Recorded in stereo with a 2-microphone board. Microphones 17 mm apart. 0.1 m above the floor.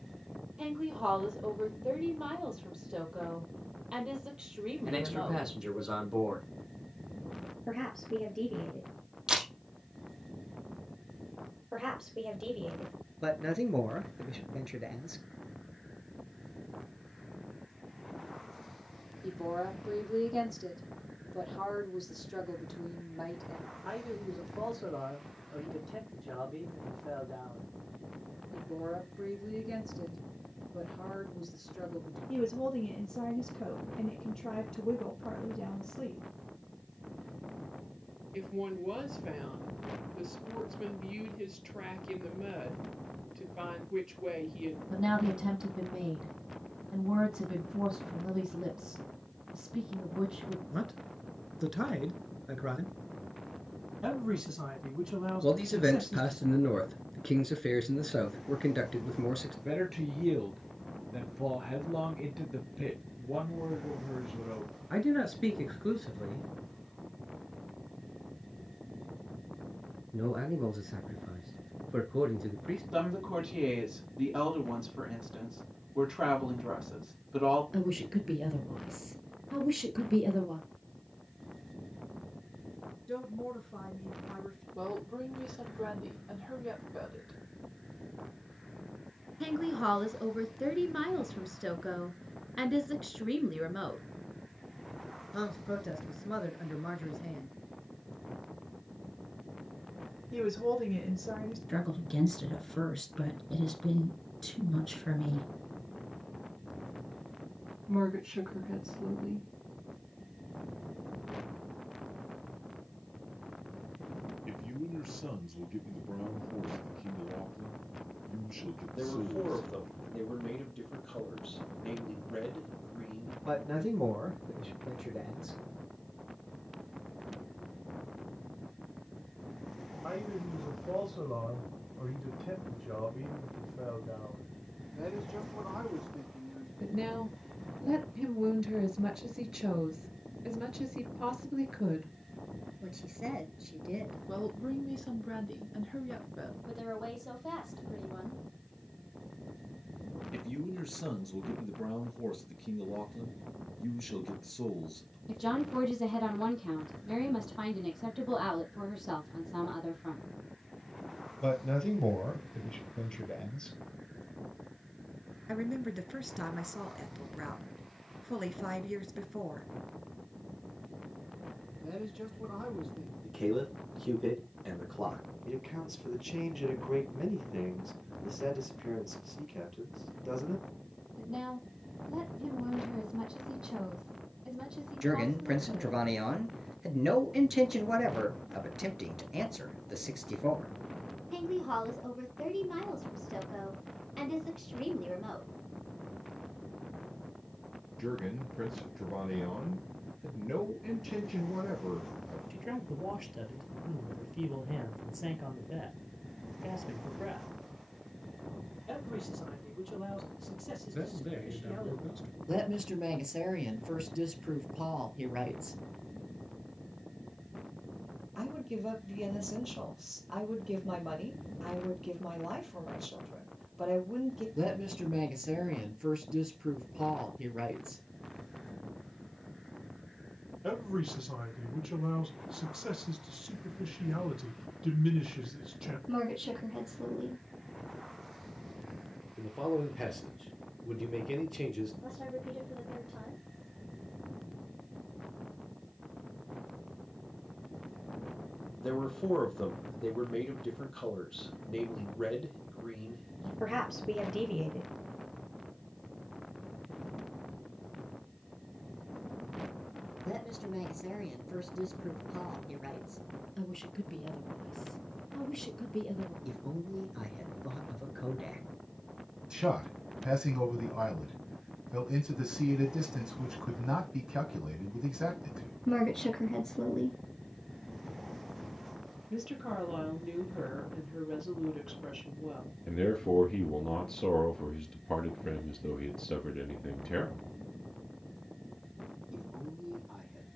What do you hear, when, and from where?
0.6 s a woman speaking: 60° right (ahead or behind), 3.5 m
4.8 s a man speaking: 45° right (ahead or behind), 4 m
7.7 s a woman speaking: 20° left (ahead or behind), 1.8 m
9.3 s a camera shutter: 60° right (ahead or behind), 3.5 m
11.7 s a woman speaking: 35° right (ahead or behind), 3 m
13.2 s a man speaking: 30° right (ahead or behind), 1.3 m
19.2 s a woman speaking: 10° right (ahead or behind), 3.5 m
23.9 s a man speaking: 15° right (ahead or behind), 4 m
28.5 s a woman speaking: 5° right (ahead or behind), 4.5 m
32.3 s a woman speaking: 40° left (ahead or behind), 2 m
38.3 s a woman speaking: 30° right (ahead or behind), 1.9 m
44.9 s a woman speaking: 65° right (ahead or behind), 3.5 m
50.7 s a man speaking: 20° right (ahead or behind), 1.1 m
54.0 s a man speaking: 55° right (ahead or behind), 4.5 m
55.4 s a man speaking: 20° left (ahead or behind), 1.4 m
59.6 s a man speaking: 15° right (ahead or behind), 1.3 m
64.9 s a man speaking: 15° left (ahead or behind), 1.2 m
70.1 s a man speaking: 20° right (ahead or behind), 1.2 m
72.9 s a woman speaking: 50° right (ahead or behind), 4.5 m
77.7 s a woman speaking: 5° right (ahead or behind), 1.7 m
83.1 s a woman speaking: 25° left (ahead or behind), 1.3 m
84.8 s a woman speaking: 30° right (ahead or behind), 4.5 m
89.4 s a woman speaking: 5° right (ahead or behind), 1.1 m
95.3 s a man speaking: 20° left (ahead or behind), 1.2 m
100.3 s a woman speaking: 5° right (ahead or behind), 4.5 m
101.7 s a woman speaking: 10° left (ahead or behind), 1.9 m
107.9 s a woman speaking: 55° right (ahead or behind), 5 m
114.5 s a man speaking: 30° right (ahead or behind), 2.5 m
118.9 s a man speaking: 40° left (ahead or behind), 3 m
123.5 s a man speaking: 20° right (ahead or behind), 2.5 m
130.0 s a man speaking: 5° right (ahead or behind), 3 m
134.9 s a man speaking: 50° right (ahead or behind), 4.5 m
136.8 s a woman speaking: 35° right (ahead or behind), 2 m
142.8 s a woman speaking: 35° right (ahead or behind), 1.7 m
144.3 s a woman speaking: 5° left (ahead or behind), 1.1 m
146.7 s a woman speaking: 15° right (ahead or behind), 4.5 m
150.3 s a man speaking: 5° left (ahead or behind), 2 m
155.3 s a woman speaking: 25° right (ahead or behind), 3.5 m
161.4 s a man speaking: 55° left (ahead or behind), 2 m
165.5 s a woman speaking: 10° right (ahead or behind), 1.1 m
171.8 s a man speaking: 35° right (ahead or behind), 4 m
173.2 s a man speaking: 25° right (ahead or behind), 3.5 m
175.5 s a man speaking: 20° right (ahead or behind), 3 m
181.2 s a woman speaking: 65° right (ahead or behind), 3.5 m
185.0 s a man speaking: 25° right (ahead or behind), 1.9 m
191.3 s a woman speaking: 10° right (ahead or behind), 2.5 m
198.0 s a man speaking: 10° right (ahead or behind), 1.9 m
202.5 s a man speaking: 10° right (ahead or behind), 2 m
208.9 s a man speaking: 5° right (ahead or behind), 3.5 m
210.9 s a man speaking: 15° left (ahead or behind), 1.8 m
212.5 s a woman speaking: 35° right (ahead or behind), 2 m
218.3 s a woman speaking: 10° right (ahead or behind), 3 m
224.6 s a woman speaking: 45° right (ahead or behind), 2.5 m
230.6 s a man speaking: 40° right (ahead or behind), 3.5 m
236.1 s a woman speaking: 15° right (ahead or behind), 3 m
239.4 s a man speaking: 15° left (ahead or behind), 3 m
242.0 s a woman speaking: 20° right (ahead or behind), 2.5 m
248.8 s a man speaking: 30° left (ahead or behind), 2.5 m
253.6 s a woman speaking: 20° right (ahead or behind), 2.5 m
260.2 s a woman speaking: 10° right (ahead or behind), 2 m
263.6 s a woman speaking: 15° left (ahead or behind), 1.7 m
266.4 s a man speaking: 30° right (ahead or behind), 2 m
269.5 s a man speaking: 60° right (ahead or behind), 4 m
275.9 s a woman speaking: 20° left (ahead or behind), 1.2 m
279.3 s a woman speaking: 30° right (ahead or behind), 3 m
282.9 s a man speaking: 35° left (ahead or behind), 1.5 m
289.3 s a man speaking: 45° right (ahead or behind), 5 m